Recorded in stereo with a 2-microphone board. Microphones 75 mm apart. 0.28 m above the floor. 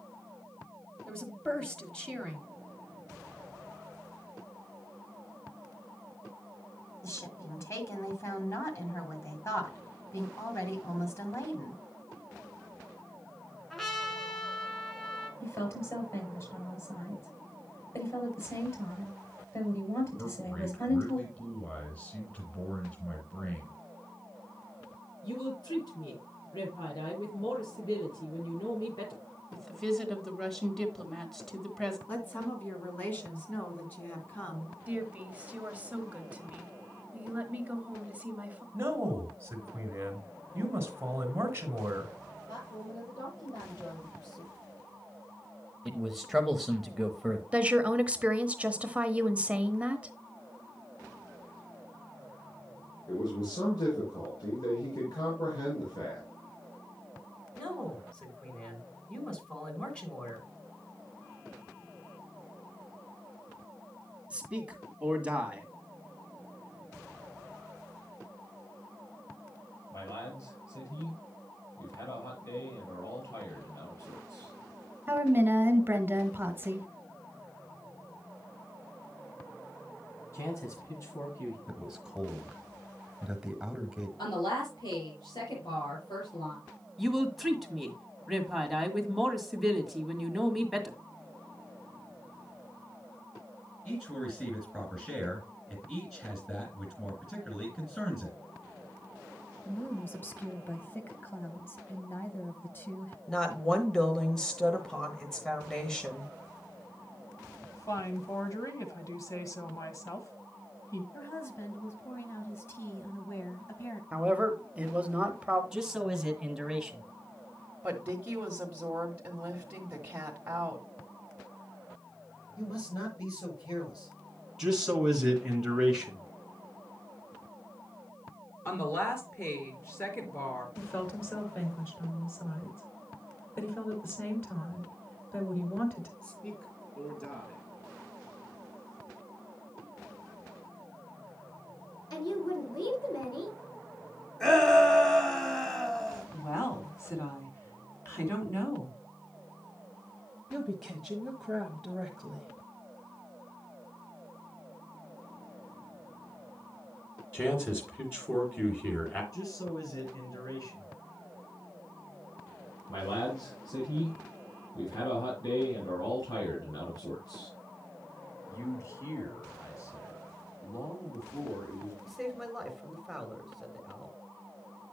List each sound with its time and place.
1.1 s a woman speaking: 10° left (ahead or behind), 1.3 m
7.0 s a woman speaking: 40° left (ahead or behind), 2 m
13.7 s a trumpet: 5° left (ahead or behind), 1.5 m
15.4 s a woman speaking: 45° left (ahead or behind), 5.5 m
20.2 s a man speaking: 20° left (ahead or behind), 2.5 m
25.2 s a woman speaking: 80° left, 7 m
29.5 s a woman speaking: 5° left (ahead or behind), 1.6 m
32.1 s a woman speaking: 25° left (ahead or behind), 2.5 m
34.9 s a woman speaking: 20° right (ahead or behind), 1.3 m
38.7 s a man speaking: 30° right (ahead or behind), 2.5 m
42.5 s a woman speaking: 75° left (ahead or behind), 5.5 m
45.9 s a man speaking: centre (ahead or behind), 0.9 m
47.5 s a woman speaking: 20° right (ahead or behind), 0.9 m
53.1 s a man speaking: 65° left (ahead or behind), 4.5 m
57.5 s a man speaking: 15° left (ahead or behind), 3 m
64.3 s a man speaking: 15° right (ahead or behind), 1.8 m
69.9 s a man speaking: 45° left (ahead or behind), 5.5 m
75.1 s a woman speaking: 30° right (ahead or behind), 1.4 m
80.3 s a man speaking: 45° left (ahead or behind), 1.5 m
81.7 s a man speaking: 10° right (ahead or behind), 1.5 m
84.2 s a woman speaking: 80° left, 5.5 m
87.0 s a woman speaking: centre (ahead or behind), 1.9 m
93.8 s a man speaking: 20° left (ahead or behind), 3 m
99.7 s a woman speaking: 30° left (ahead or behind), 1.2 m
103.3 s a woman speaking: 10° left (ahead or behind), 1.1 m
107.7 s a woman speaking: 45° left (ahead or behind), 1.5 m
111.1 s a woman speaking: 35° left (ahead or behind), 1.5 m
114.1 s a man speaking: 20° right (ahead or behind), 1.0 m
115.7 s a man speaking: 5° right (ahead or behind), 1.7 m
117.8 s a woman speaking: 20° right (ahead or behind), 1.4 m
122.6 s a man speaking: 65° left (ahead or behind), 5.5 m
124.6 s a man speaking: 5° right (ahead or behind), 1.4 m
128.7 s a woman speaking: 35° left (ahead or behind), 3.5 m
130.8 s a woman speaking: 30° left (ahead or behind), 3.5 m
136.2 s a man speaking: 20° left (ahead or behind), 4 m
142.1 s a woman speaking: 70° left (ahead or behind), 3.5 m
144.4 s a shout: 5° left (ahead or behind), 2 m
146.3 s a woman speaking: 40° left (ahead or behind), 3 m
150.5 s a woman speaking: centre (ahead or behind), 1.4 m
157.3 s a man speaking: 30° left (ahead or behind), 2.5 m
159.3 s a man speaking: 55° left (ahead or behind), 4 m
162.9 s a man speaking: 70° left (ahead or behind), 4.5 m
168.5 s a man speaking: 45° left (ahead or behind), 2.5 m
172.0 s a man speaking: 5° right (ahead or behind), 1.4 m